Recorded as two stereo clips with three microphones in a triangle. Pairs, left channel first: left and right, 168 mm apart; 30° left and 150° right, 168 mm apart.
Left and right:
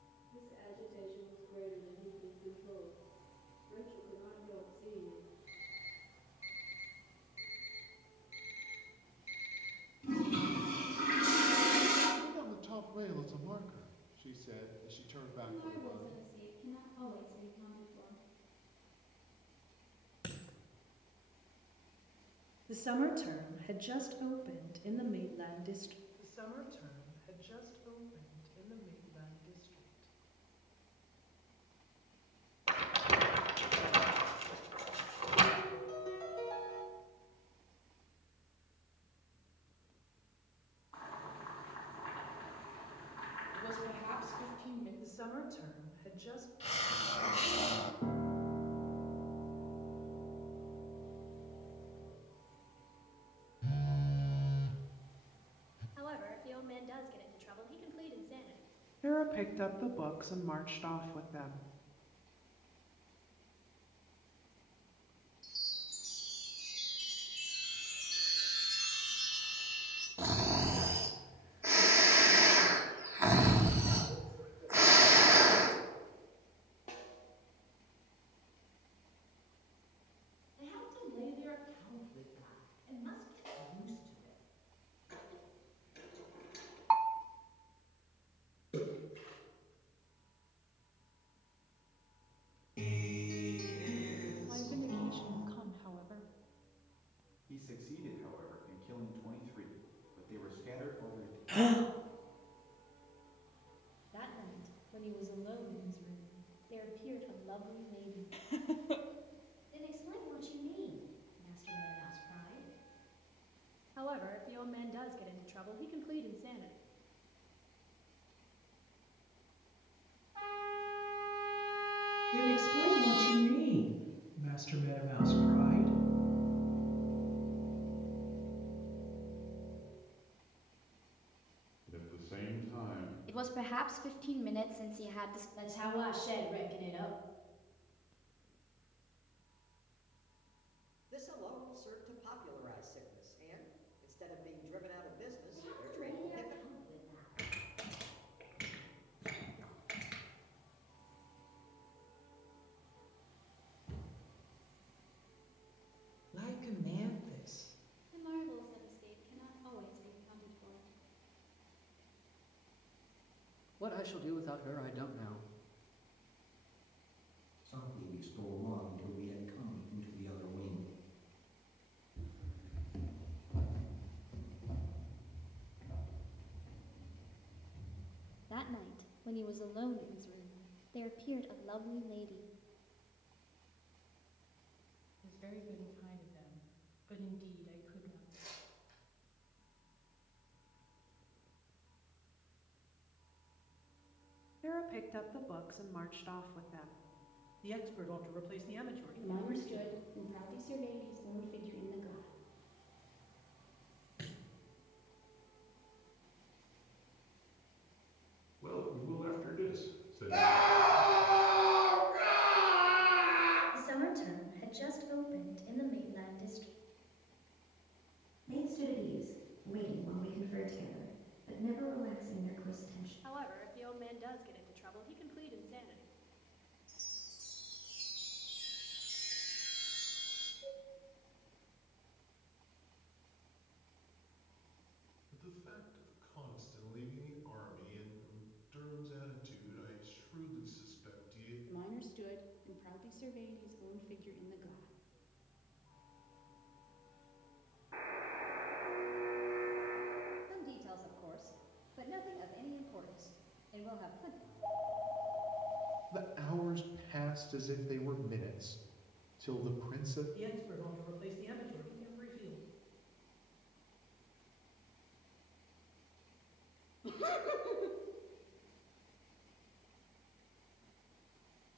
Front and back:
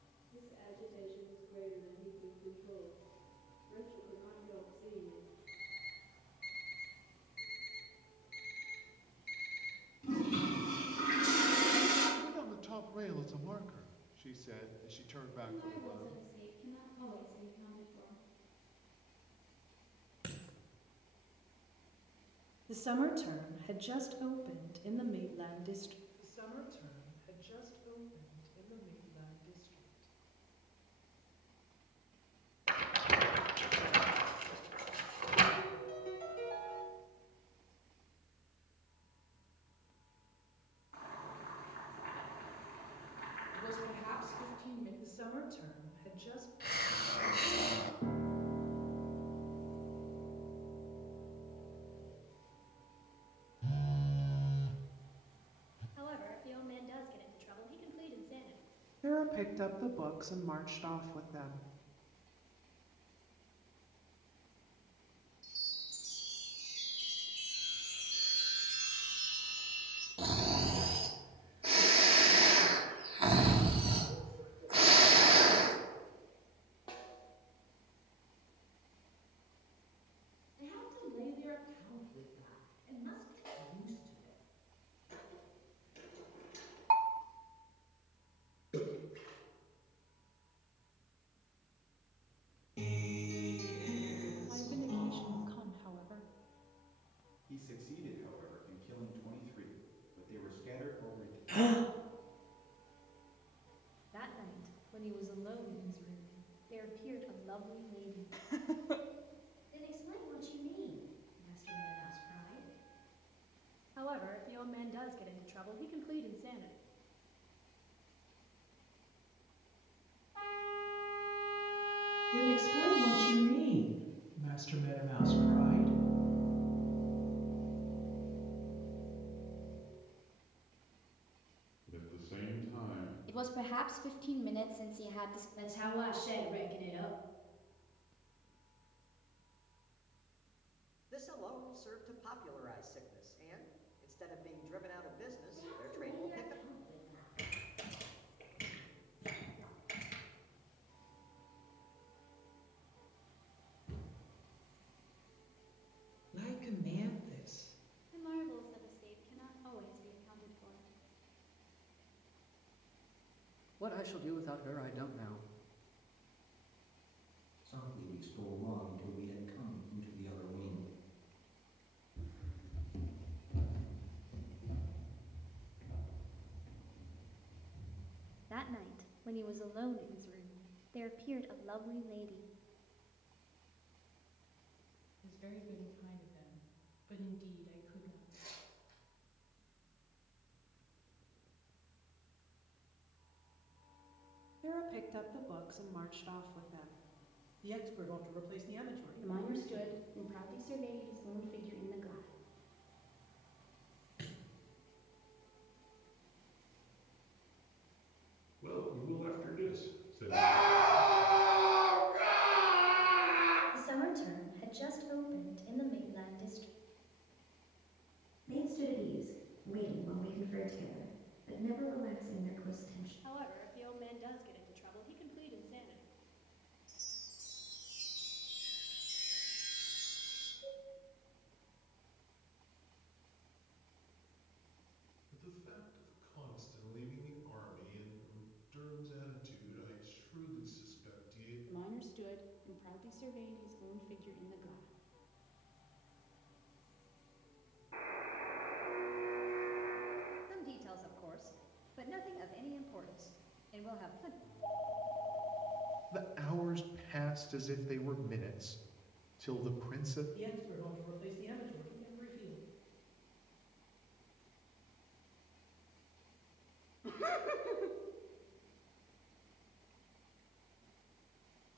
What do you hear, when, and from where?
0.3 s a woman speaking: 75° left, 3.5 m; by 5.3 s 60° left, 8 m
5.5 s an alarm clock: 40° left, 2 m
10.0 s a toilet flushing: 65° left, 3.5 m
12.2 s a man speaking: 70° right, 1.2 m
15.4 s a woman speaking: 40° left, 5.5 m
20.2 s a dropped coin: 150° left, 1.7 m
22.7 s a woman speaking: 105° right, 1.0 m
26.2 s a woman speaking: 10° left, 2 m
32.7 s a rattle: 135° right, 1.3 m
35.6 s a piano: 30° left, 1.5 m
40.9 s boiling: 30° left, 4.5 m
43.5 s a woman speaking: 45° left, 3.5 m
45.0 s a woman speaking: 20° left, 1.9 m
46.6 s a hiss: 40° left, 0.7 m
48.0 s a piano: 50° left, 1.4 m
53.6 s a phone buzzing: 75° left, 0.7 m
56.0 s a woman speaking: straight ahead, 2 m
59.0 s a woman speaking: 160° left, 1.0 m
65.4 s a chime: straight ahead, 2.0 m
70.2 s snoring: 155° right, 1.0 m
76.9 s a snare drum: 80° left, 1.3 m
80.6 s a woman speaking: 45° left, 4.5 m
83.5 s a snare drum: 50° left, 4.5 m
85.1 s a squeak: 70° left, 4 m
86.9 s a bell: 170° right, 0.7 m
88.7 s a splash: 35° left, 5.5 m
92.8 s a guitar: 70° left, 1.2 m
94.5 s a woman speaking: 125° right, 1.0 m
97.5 s a man speaking: 5° left, 3 m
101.5 s a gasp: straight ahead, 1.6 m
104.1 s a woman speaking: 115° left, 1.6 m
108.3 s laughter: 85° left, 0.7 m
109.7 s a woman speaking: 35° left, 4.5 m
111.7 s a piano: 60° left, 1.4 m
114.0 s a woman speaking: 115° right, 0.9 m
120.3 s a trumpet: 25° right, 2.5 m
122.3 s a woman speaking: 80° left, 3.5 m
125.2 s a piano: 25° right, 2.5 m
131.9 s a man speaking: 20° left, 1.7 m
133.3 s a woman speaking: 15° left, 1.1 m
135.6 s a woman speaking: 25° left, 3.5 m
141.1 s a man speaking: 55° right, 1.8 m
145.5 s a woman speaking: 30° left, 5 m
147.3 s a pop: 5° right, 2.5 m
153.9 s a cupboard door: 40° left, 3.5 m
156.3 s a woman speaking: 25° left, 1.6 m
158.1 s a woman speaking: 50° right, 1.4 m
163.8 s a man speaking: 65° left, 0.9 m
167.7 s a man speaking: 55° left, 4 m
172.2 s running footsteps: 110° right, 0.6 m; by 178.7 s 30° left, 6 m
178.5 s a woman speaking: 135° left, 0.7 m
185.2 s a woman speaking: 10° left, 2.5 m
188.3 s tearing paper: 55° left, 5 m
194.6 s a woman speaking: 165° left, 1.0 m
197.6 s a man speaking: 170° left, 1.5 m
199.2 s a woman speaking: 110° left, 1.6 m
204.2 s a dropped coin: 25° left, 5 m
208.6 s a man speaking: 20° left, 4.5 m
210.3 s a scream: 65° left, 4.5 m
213.7 s a woman speaking: 85° left, 2.5 m
218.5 s a woman speaking: 40° left, 3.5 m
223.2 s a woman speaking: 10° left, 1.3 m
226.9 s a chime: 10° left, 2 m
230.6 s a cowbell: straight ahead, 3.5 m
235.3 s a man speaking: 10° left, 3.5 m
241.7 s a woman speaking: 70° left, 1.2 m
247.9 s a buzzer: 20° right, 2.5 m
250.5 s a woman speaking: 55° right, 1.0 m
254.4 s a phone ringing: 10° right, 0.6 m
256.1 s a man speaking: 65° right, 1.2 m
260.3 s a man speaking: 5° left, 2.5 m
267.0 s laughter: 95° left, 1.1 m